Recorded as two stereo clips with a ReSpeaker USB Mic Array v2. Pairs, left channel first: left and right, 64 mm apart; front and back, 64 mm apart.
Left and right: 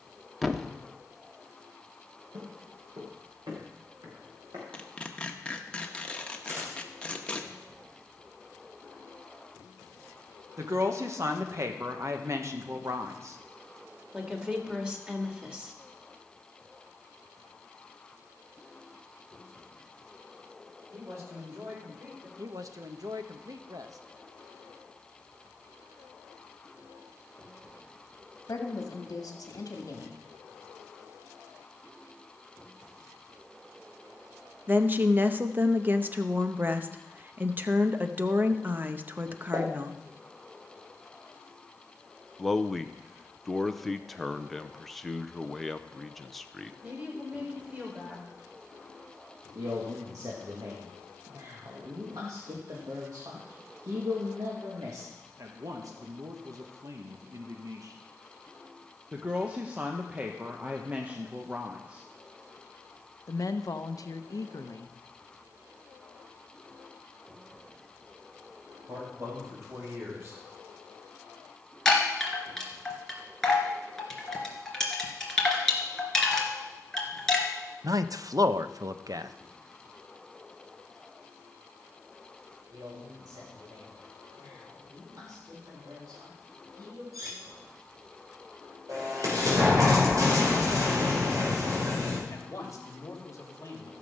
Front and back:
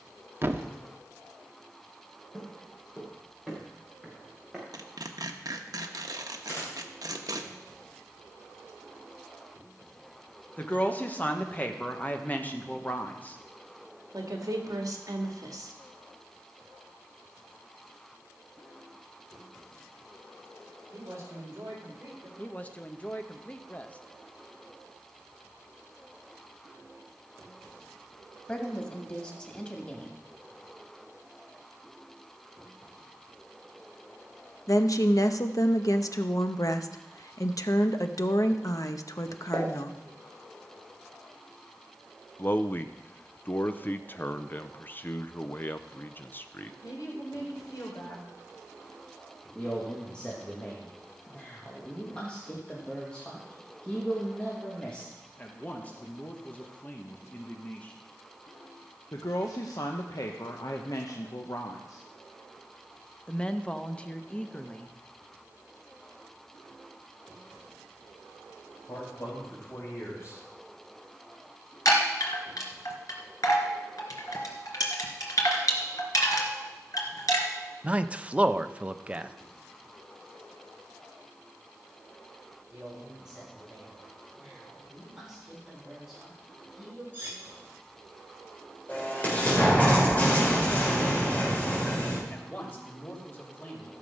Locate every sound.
0.4 s a thud: straight behind, 0.7 m
2.3 s footsteps: 85° right, 5 m; by 4.6 s 105° right, 6.5 m
4.7 s tearing paper: 165° left, 0.9 m
6.4 s a dropped coin: 45° right, 4.5 m
10.6 s a woman speaking: 60° right, 1.3 m
14.1 s a woman speaking: 165° right, 1.9 m
20.9 s a man speaking: 135° right, 4.5 m
22.4 s a man speaking: 65° right, 1.0 m
28.5 s a woman speaking: 70° left, 1.9 m
34.7 s a woman speaking: 30° right, 0.8 m
39.5 s a pop: 85° right, 3.5 m
42.4 s a man speaking: 5° left, 0.6 m
46.8 s a woman speaking: 25° right, 4 m
49.5 s a man speaking: 75° right, 1.9 m
55.4 s a man speaking: 65° right, 1.1 m
59.1 s a woman speaking: 25° right, 0.8 m
63.3 s a woman speaking: 70° left, 0.8 m
68.9 s a man speaking: 45° right, 5 m
71.8 s a chime: 10° left, 2.5 m
77.8 s a man speaking: 110° right, 0.5 m
82.7 s a man speaking: 105° right, 7.5 m
87.1 s cutlery clinking: 120° right, 5.5 m
88.9 s an explosion: 65° right, 4 m
92.3 s a man speaking: 55° left, 2.5 m